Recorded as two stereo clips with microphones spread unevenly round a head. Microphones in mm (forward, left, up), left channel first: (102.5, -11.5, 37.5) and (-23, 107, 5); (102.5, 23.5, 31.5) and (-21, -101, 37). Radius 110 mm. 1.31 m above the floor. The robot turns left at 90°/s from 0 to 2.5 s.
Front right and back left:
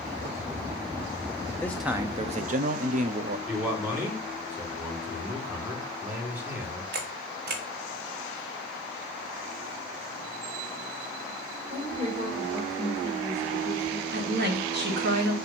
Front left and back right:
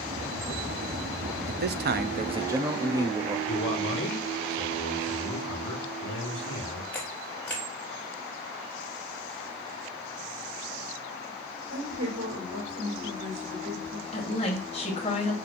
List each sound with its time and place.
1.5 s a man speaking: 115° right, 0.6 m; by 3.4 s 155° left, 0.6 m
3.5 s a man speaking: 55° left, 3 m
6.9 s a camera shutter: 130° left, 1.4 m
11.7 s a woman speaking: 140° right, 4 m
14.1 s a woman speaking: 110° left, 2 m